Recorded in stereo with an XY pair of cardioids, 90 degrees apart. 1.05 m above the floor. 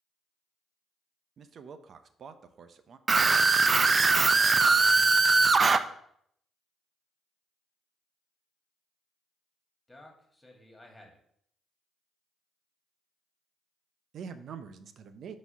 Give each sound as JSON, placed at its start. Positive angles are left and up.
{"t": 1.4, "sound": "a man speaking", "azimuth_deg": -55, "distance_m": 0.6}
{"t": 3.1, "sound": "a scream", "azimuth_deg": -35, "distance_m": 0.6}
{"t": 9.9, "sound": "a man speaking", "azimuth_deg": 15, "distance_m": 1.9}
{"t": 14.1, "sound": "a man speaking", "azimuth_deg": -70, "distance_m": 0.6}